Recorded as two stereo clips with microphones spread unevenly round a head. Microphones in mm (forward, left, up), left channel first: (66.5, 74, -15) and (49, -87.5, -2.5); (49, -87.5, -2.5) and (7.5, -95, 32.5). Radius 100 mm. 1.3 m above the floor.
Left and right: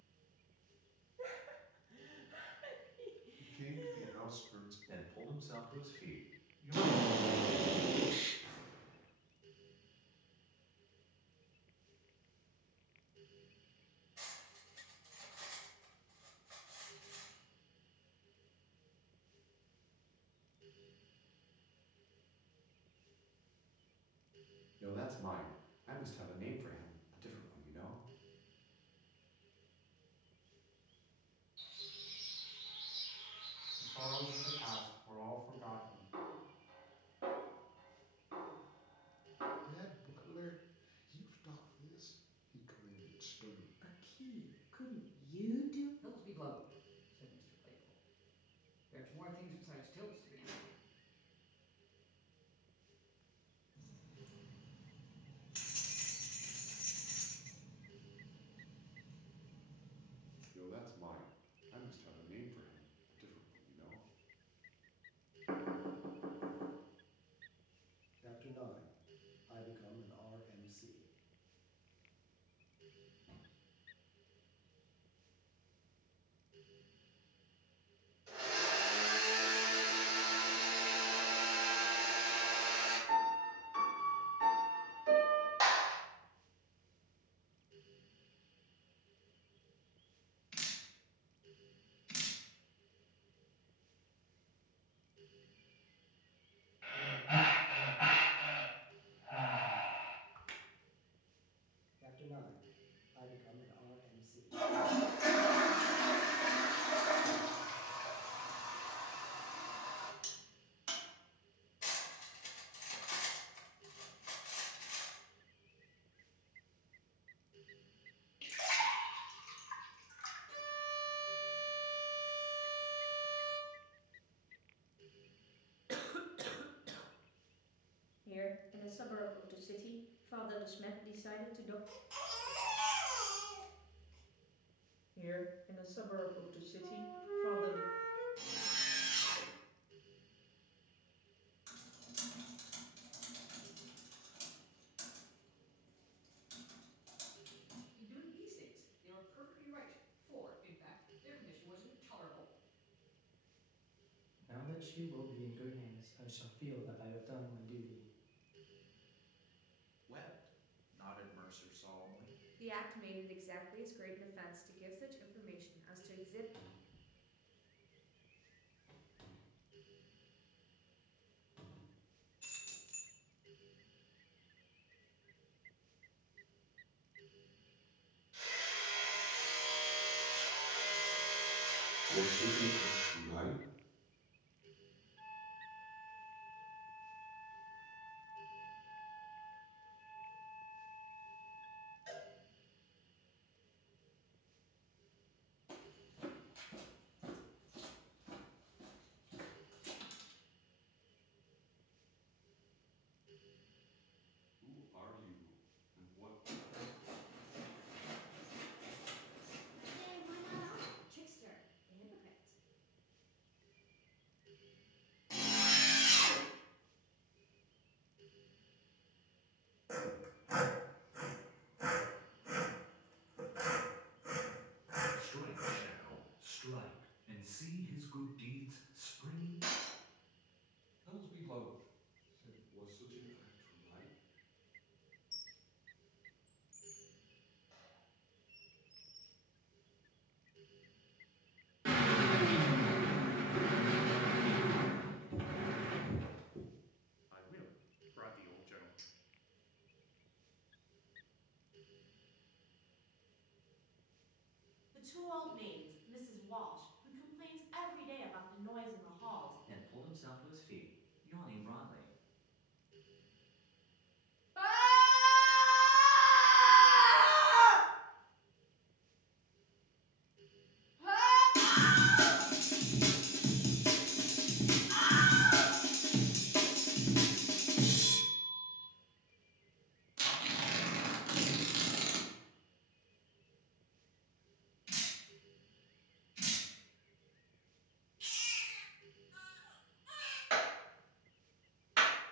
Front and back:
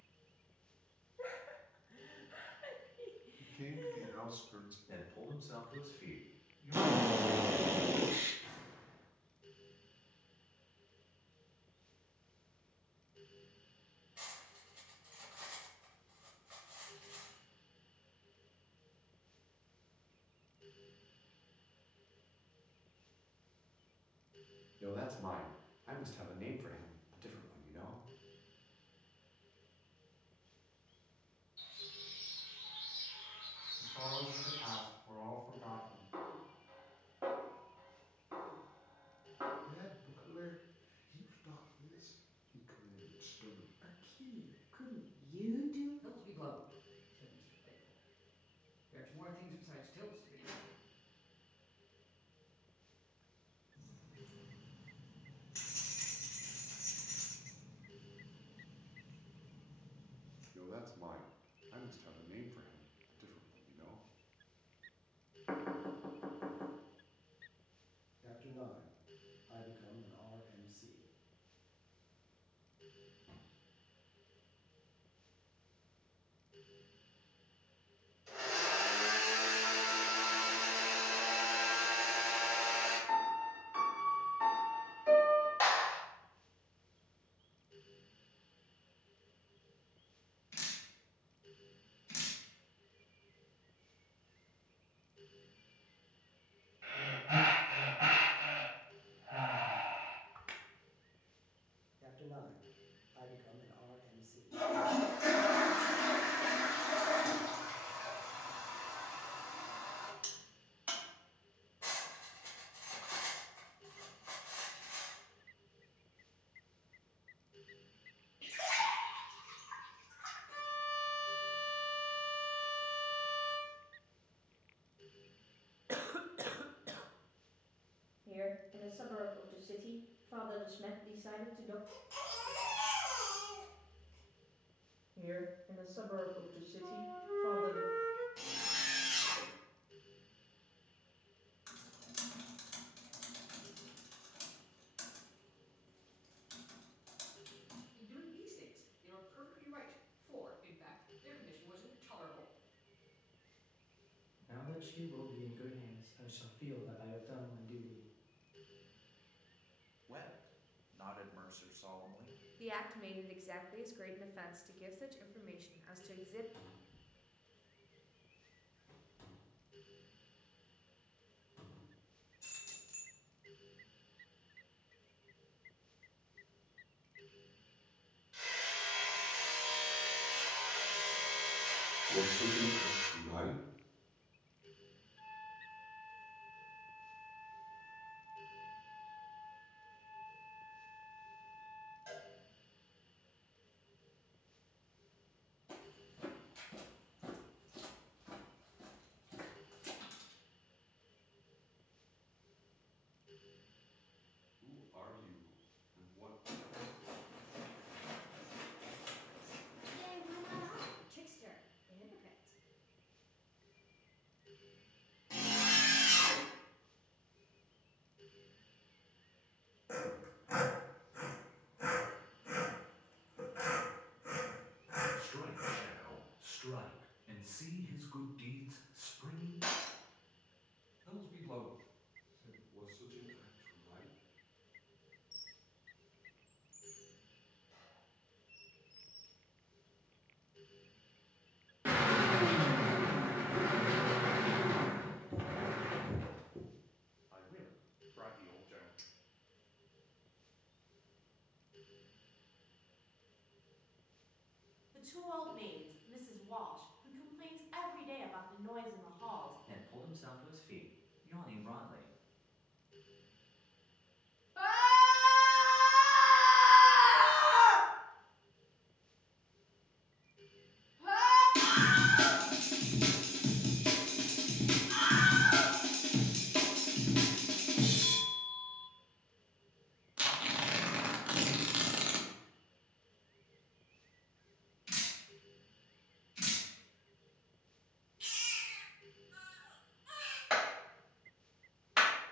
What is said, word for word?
He came to the outskirts and pulled himself to his feet. "You're okay," he said. No, that's mine. I must have a name for him. A different one, you know? The sorrows of the past were all forgotten. Dad Butler, you stop this, he commanded sternly. Achille, couldn't you do... Hills be blowed, said Mister Claypole. There's more things besides tills to be done. No, that's mine. I must have a name for him. A different one, you know? Chapter nine. I Become an R M C. Chapter nine. I Become an R M C. Here, in a suburb of the city, Father De Smet decided to doc... Here, in a suburb of the city, Father De... In doing these things, they were perfectly right, for, in fact, their condition was intolerable. Now that you will be in good hands, I shall feel that I have done my duty. Well, nodded Mercer solemnly. The act made it exactly as great an offense to give such information as to exhibit... What's the difference tonight? Who are you? And what... Yay, why not I? The trickster, the hypocrite. Strike, Shadow, strike, and see his good deeds springing... Hells be blowed, said... Was such an act right? I will, braggy old Joe. The two old maids, Missus Walsh, who complains every day about the noise in the halls, and pulled himself to his feet, yawning broadly.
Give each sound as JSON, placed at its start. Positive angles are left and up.
{"t": 1.2, "sound": "laughter", "azimuth_deg": -55, "distance_m": 0.9}
{"t": 3.4, "sound": "a man speaking", "azimuth_deg": -95, "distance_m": 1.0}
{"t": 4.9, "sound": "a man speaking", "azimuth_deg": -20, "distance_m": 1.4}
{"t": 6.7, "sound": "a drill", "azimuth_deg": -110, "distance_m": 0.6}
{"t": 8.4, "sound": "an explosion", "azimuth_deg": -140, "distance_m": 0.9}
{"t": 14.2, "sound": "cutlery clinking", "azimuth_deg": -165, "distance_m": 0.8}
{"t": 24.8, "sound": "a man speaking", "azimuth_deg": -85, "distance_m": 1.3}
{"t": 31.6, "sound": "a bird", "azimuth_deg": -75, "distance_m": 1.9}
{"t": 33.8, "sound": "a man speaking", "azimuth_deg": -5, "distance_m": 1.6}
{"t": 36.1, "sound": "a snare drum", "azimuth_deg": -140, "distance_m": 1.4}
{"t": 39.6, "sound": "a man speaking", "azimuth_deg": 20, "distance_m": 0.8}
{"t": 43.8, "sound": "a woman speaking", "azimuth_deg": 90, "distance_m": 0.6}
{"t": 46.0, "sound": "a man speaking", "azimuth_deg": 5, "distance_m": 1.1}
{"t": 50.4, "sound": "a whoosh", "azimuth_deg": -120, "distance_m": 1.9}
{"t": 53.8, "sound": "keys jangling", "azimuth_deg": 20, "distance_m": 1.2}
{"t": 60.5, "sound": "a man speaking", "azimuth_deg": -145, "distance_m": 0.6}
{"t": 65.5, "sound": "knocking", "azimuth_deg": -65, "distance_m": 1.0}
{"t": 68.2, "sound": "a man speaking", "azimuth_deg": 10, "distance_m": 1.3}
{"t": 73.3, "sound": "a cupboard door", "azimuth_deg": -145, "distance_m": 1.4}
{"t": 78.3, "sound": "a blender", "azimuth_deg": -155, "distance_m": 1.4}
{"t": 83.1, "sound": "a piano", "azimuth_deg": -115, "distance_m": 1.2}
{"t": 85.6, "sound": "a clap", "azimuth_deg": -30, "distance_m": 1.3}
{"t": 90.5, "sound": "dripping", "azimuth_deg": 0, "distance_m": 0.9}
{"t": 96.8, "sound": "breathing", "azimuth_deg": 165, "distance_m": 0.6}
{"t": 100.3, "sound": "a crack", "azimuth_deg": -115, "distance_m": 0.6}
{"t": 102.0, "sound": "a man speaking", "azimuth_deg": -165, "distance_m": 0.7}
{"t": 104.5, "sound": "a toilet flushing", "azimuth_deg": 15, "distance_m": 1.2}
{"t": 110.2, "sound": "a crack", "azimuth_deg": -115, "distance_m": 1.1}
{"t": 111.8, "sound": "cutlery clinking", "azimuth_deg": 105, "distance_m": 0.6}
{"t": 118.4, "sound": "a splash", "azimuth_deg": 100, "distance_m": 0.8}
{"t": 120.5, "sound": "a violin", "azimuth_deg": -55, "distance_m": 1.1}
{"t": 125.9, "sound": "a cough", "azimuth_deg": -110, "distance_m": 0.5}
{"t": 128.3, "sound": "a woman speaking", "azimuth_deg": 100, "distance_m": 0.5}
{"t": 131.9, "sound": "a baby crying", "azimuth_deg": -15, "distance_m": 1.3}
{"t": 135.2, "sound": "a woman speaking", "azimuth_deg": 120, "distance_m": 0.6}
{"t": 136.8, "sound": "a flute", "azimuth_deg": -120, "distance_m": 1.2}
{"t": 138.4, "sound": "a zipper", "azimuth_deg": -90, "distance_m": 0.9}
{"t": 141.7, "sound": "typing on a keyboard", "azimuth_deg": -55, "distance_m": 1.6}
{"t": 147.9, "sound": "a man speaking", "azimuth_deg": -80, "distance_m": 1.4}
{"t": 154.4, "sound": "a man speaking", "azimuth_deg": -30, "distance_m": 1.2}
{"t": 160.1, "sound": "a man speaking", "azimuth_deg": -130, "distance_m": 0.6}
{"t": 162.6, "sound": "a woman speaking", "azimuth_deg": -70, "distance_m": 0.7}
{"t": 166.5, "sound": "a cupboard door", "azimuth_deg": -15, "distance_m": 0.9}
{"t": 172.4, "sound": "keys jangling", "azimuth_deg": 5, "distance_m": 1.1}
{"t": 178.3, "sound": "hammering", "azimuth_deg": -130, "distance_m": 1.4}
{"t": 182.1, "sound": "a man speaking", "azimuth_deg": -110, "distance_m": 1.2}
{"t": 185.2, "sound": "a flute", "azimuth_deg": 0, "distance_m": 0.7}
{"t": 192.1, "sound": "a cowbell", "azimuth_deg": -135, "distance_m": 1.9}
{"t": 195.7, "sound": "footsteps", "azimuth_deg": 155, "distance_m": 1.3}
{"t": 200.0, "sound": "a dropped coin", "azimuth_deg": 40, "distance_m": 0.7}
{"t": 204.6, "sound": "a man speaking", "azimuth_deg": -110, "distance_m": 1.3}
{"t": 206.4, "sound": "a rattle", "azimuth_deg": -85, "distance_m": 1.9}
{"t": 209.9, "sound": "a woman speaking", "azimuth_deg": -95, "distance_m": 1.8}
{"t": 215.3, "sound": "a zipper", "azimuth_deg": 20, "distance_m": 0.9}
{"t": 219.9, "sound": "sawing", "azimuth_deg": -25, "distance_m": 1.2}
{"t": 225.2, "sound": "a man speaking", "azimuth_deg": -95, "distance_m": 1.4}
{"t": 229.6, "sound": "breaking glass", "azimuth_deg": -75, "distance_m": 0.8}
{"t": 231.1, "sound": "a man speaking", "azimuth_deg": -35, "distance_m": 1.5}
{"t": 232.7, "sound": "a man speaking", "azimuth_deg": -150, "distance_m": 1.3}
{"t": 235.3, "sound": "a squeak", "azimuth_deg": 15, "distance_m": 1.0}
{"t": 241.8, "sound": "a drill", "azimuth_deg": -125, "distance_m": 1.1}
{"t": 247.3, "sound": "a man speaking", "azimuth_deg": 90, "distance_m": 0.5}
{"t": 249.0, "sound": "a clink", "azimuth_deg": -125, "distance_m": 1.7}
{"t": 254.9, "sound": "a woman speaking", "azimuth_deg": -95, "distance_m": 1.5}
{"t": 259.7, "sound": "a man speaking", "azimuth_deg": -110, "distance_m": 1.7}
{"t": 264.6, "sound": "a shout", "azimuth_deg": 10, "distance_m": 1.2}
{"t": 271.6, "sound": "a scream", "azimuth_deg": 15, "distance_m": 0.8}
{"t": 278.0, "sound": "a bell", "azimuth_deg": -65, "distance_m": 0.6}
{"t": 280.2, "sound": "tearing paper", "azimuth_deg": -80, "distance_m": 0.7}
{"t": 284.9, "sound": "dripping", "azimuth_deg": -105, "distance_m": 1.8}
{"t": 288.2, "sound": "a baby crying", "azimuth_deg": -135, "distance_m": 1.0}
{"t": 290.5, "sound": "a clap", "azimuth_deg": -110, "distance_m": 1.9}